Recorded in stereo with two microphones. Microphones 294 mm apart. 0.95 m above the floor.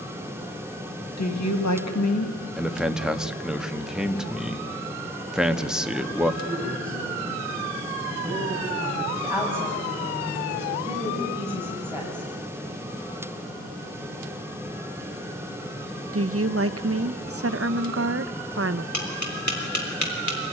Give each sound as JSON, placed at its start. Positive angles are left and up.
{"t": 1.2, "sound": "a woman speaking", "side_deg": 60, "distance_m": 2.0}
{"t": 2.6, "sound": "a man speaking", "side_deg": 0, "distance_m": 1.1}
{"t": 6.4, "sound": "a man speaking", "side_deg": 5, "distance_m": 8.5}
{"t": 9.2, "sound": "a woman speaking", "side_deg": -5, "distance_m": 7.0}
{"t": 16.1, "sound": "a woman speaking", "side_deg": -50, "distance_m": 0.6}
{"t": 18.9, "sound": "tapping", "side_deg": 75, "distance_m": 3.5}